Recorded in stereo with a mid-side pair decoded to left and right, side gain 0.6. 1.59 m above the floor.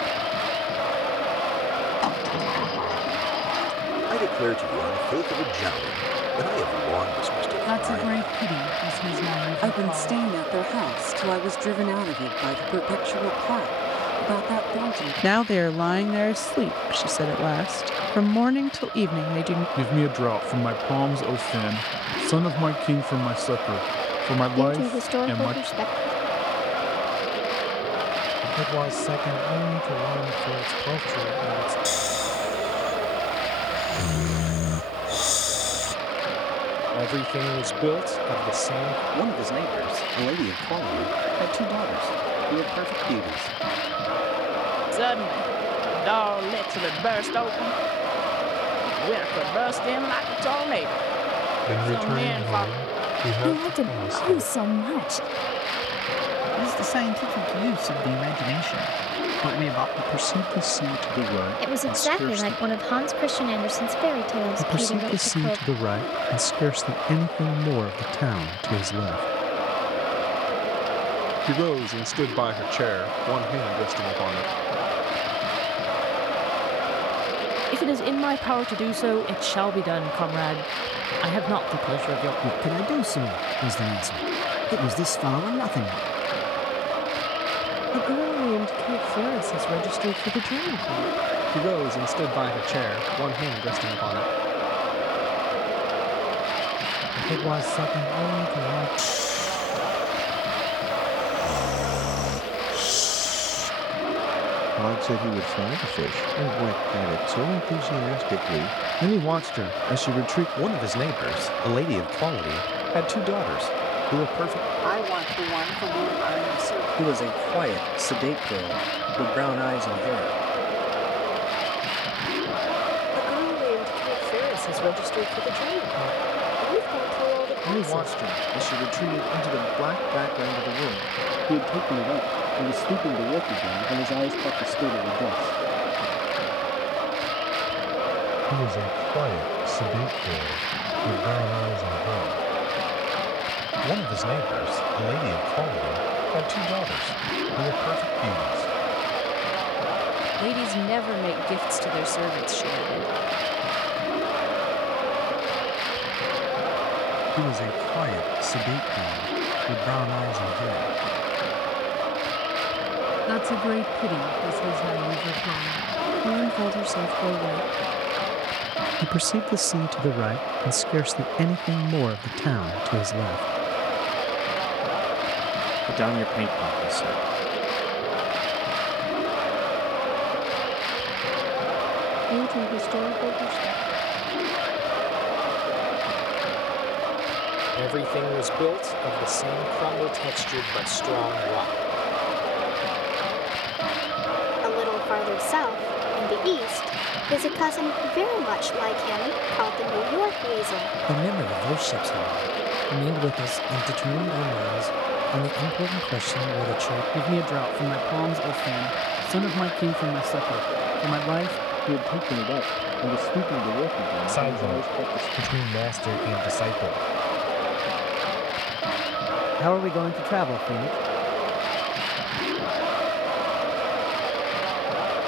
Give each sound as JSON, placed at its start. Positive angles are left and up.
{"t": 2.0, "sound": "a sliding door", "azimuth_deg": 65}
{"t": 4.1, "sound": "a man speaking", "azimuth_deg": 10}
{"t": 7.7, "sound": "a woman speaking", "azimuth_deg": 45}
{"t": 9.6, "sound": "a woman speaking", "azimuth_deg": -55}
{"t": 15.2, "sound": "a woman speaking", "azimuth_deg": 20}
{"t": 19.8, "sound": "a man speaking", "azimuth_deg": 10}
{"t": 24.6, "sound": "a woman speaking", "azimuth_deg": 40}
{"t": 28.4, "sound": "a man speaking", "azimuth_deg": 45}
{"t": 31.9, "sound": "snoring", "azimuth_deg": 55}
{"t": 36.9, "sound": "a man speaking", "azimuth_deg": -5}
{"t": 39.1, "sound": "a man speaking", "azimuth_deg": -70}
{"t": 44.9, "sound": "a woman speaking", "azimuth_deg": -15}
{"t": 51.7, "sound": "a man speaking", "azimuth_deg": 15}
{"t": 53.4, "sound": "a woman speaking", "azimuth_deg": 55}
{"t": 56.6, "sound": "a man speaking", "azimuth_deg": 55}
{"t": 60.0, "sound": "a man speaking", "azimuth_deg": 65}
{"t": 61.6, "sound": "a woman speaking", "azimuth_deg": -10}
{"t": 64.6, "sound": "a man speaking", "azimuth_deg": 35}
{"t": 71.5, "sound": "a man speaking", "azimuth_deg": -55}
{"t": 77.7, "sound": "a woman speaking", "azimuth_deg": -50}
{"t": 82.4, "sound": "a man speaking", "azimuth_deg": 50}
{"t": 87.9, "sound": "a woman speaking", "azimuth_deg": 35}
{"t": 91.5, "sound": "a man speaking", "azimuth_deg": -15}
{"t": 97.2, "sound": "a man speaking", "azimuth_deg": 30}
{"t": 99.0, "sound": "snoring", "azimuth_deg": 65}
{"t": 104.8, "sound": "a man speaking", "azimuth_deg": -40}
{"t": 109.0, "sound": "a man speaking", "azimuth_deg": -25}
{"t": 110.6, "sound": "a man speaking", "azimuth_deg": 30}
{"t": 114.8, "sound": "a woman speaking", "azimuth_deg": -30}
{"t": 117.0, "sound": "a man speaking", "azimuth_deg": 5}
{"t": 123.2, "sound": "a woman speaking", "azimuth_deg": 70}
{"t": 127.7, "sound": "a man speaking", "azimuth_deg": 60}
{"t": 131.5, "sound": "a man speaking", "azimuth_deg": 15}
{"t": 138.5, "sound": "a man speaking", "azimuth_deg": -35}
{"t": 143.8, "sound": "a man speaking", "azimuth_deg": 25}
{"t": 150.4, "sound": "a woman speaking", "azimuth_deg": 70}
{"t": 157.4, "sound": "a man speaking", "azimuth_deg": 65}
{"t": 163.3, "sound": "a woman speaking", "azimuth_deg": 40}
{"t": 166.2, "sound": "a woman speaking", "azimuth_deg": -25}
{"t": 169.0, "sound": "a man speaking", "azimuth_deg": -45}
{"t": 175.9, "sound": "a man speaking", "azimuth_deg": -5}
{"t": 182.3, "sound": "a woman speaking", "azimuth_deg": -60}
{"t": 187.8, "sound": "a man speaking", "azimuth_deg": 60}
{"t": 194.6, "sound": "a woman speaking", "azimuth_deg": 40}
{"t": 201.1, "sound": "a man speaking", "azimuth_deg": 30}
{"t": 207.1, "sound": "a man speaking", "azimuth_deg": -5}
{"t": 211.9, "sound": "a man speaking", "azimuth_deg": 45}
{"t": 214.3, "sound": "a man speaking", "azimuth_deg": 60}
{"t": 219.6, "sound": "a man speaking", "azimuth_deg": 40}